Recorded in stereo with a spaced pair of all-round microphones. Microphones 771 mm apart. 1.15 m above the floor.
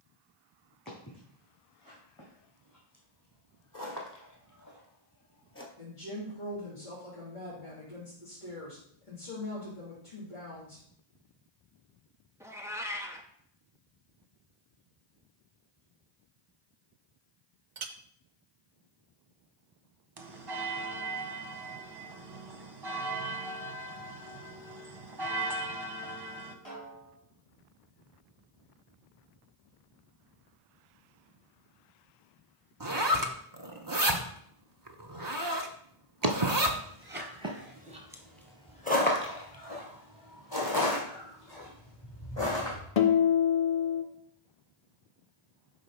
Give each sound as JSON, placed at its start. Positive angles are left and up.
{"t": 0.8, "sound": "footsteps", "side_deg": 25, "distance_m": 4.0}
{"t": 5.8, "sound": "a woman speaking", "side_deg": 80, "distance_m": 2.0}
{"t": 12.4, "sound": "a cat meowing", "side_deg": -5, "distance_m": 0.6}
{"t": 17.8, "sound": "a clink", "side_deg": -70, "distance_m": 0.7}
{"t": 20.2, "sound": "a bell", "side_deg": -35, "distance_m": 0.8}
{"t": 26.6, "sound": "a snare drum", "side_deg": 25, "distance_m": 3.5}
{"t": 32.8, "sound": "a zipper", "side_deg": -25, "distance_m": 0.8}
{"t": 36.2, "sound": "footsteps", "side_deg": -40, "distance_m": 1.5}
{"t": 43.0, "sound": "a guitar", "side_deg": 50, "distance_m": 0.8}